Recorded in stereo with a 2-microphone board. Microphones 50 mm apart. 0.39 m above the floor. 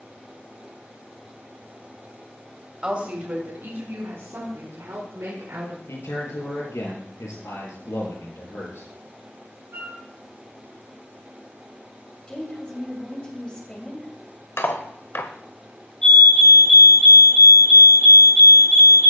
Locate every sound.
2.8 s a woman speaking: 20° right (ahead or behind), 1.4 m; by 5.8 s 70° right (ahead or behind), 4 m
5.9 s a man speaking: 80° left, 6 m
9.7 s a flute: 45° right (ahead or behind), 1.1 m
12.3 s a woman speaking: 20° left (ahead or behind), 2.5 m
14.6 s cutlery clinking: 55° left (ahead or behind), 0.7 m
16.0 s a fire alarm: 15° left (ahead or behind), 3 m